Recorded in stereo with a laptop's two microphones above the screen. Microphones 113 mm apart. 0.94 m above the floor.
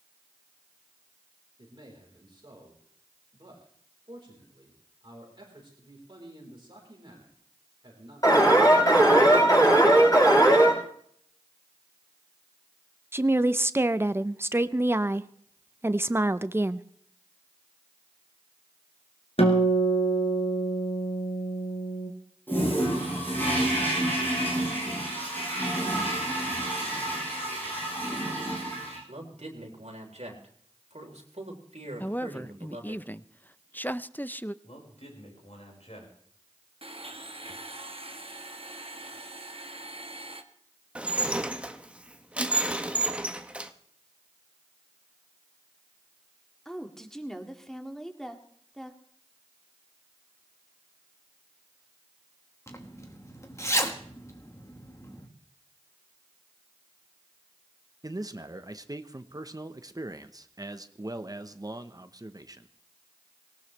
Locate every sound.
1.6 s a man speaking: 45° right (ahead or behind), 4 m
8.2 s an alarm: 30° left (ahead or behind), 5.5 m
13.1 s a woman speaking: 20° right (ahead or behind), 0.6 m
19.4 s a guitar: 65° left (ahead or behind), 2 m
22.5 s a toilet flushing: 20° left (ahead or behind), 9.5 m
29.1 s a man speaking: 75° right (ahead or behind), 3.5 m
32.0 s a woman speaking: 15° left (ahead or behind), 0.5 m
34.6 s a man speaking: 70° left (ahead or behind), 5 m
36.8 s a blender: 55° right (ahead or behind), 1.4 m
41.0 s dishes clattering: 10° right (ahead or behind), 0.6 m
46.6 s a woman speaking: 5° left (ahead or behind), 2 m
52.7 s a zipper: 25° left (ahead or behind), 1.2 m
58.0 s a man speaking: 30° right (ahead or behind), 0.8 m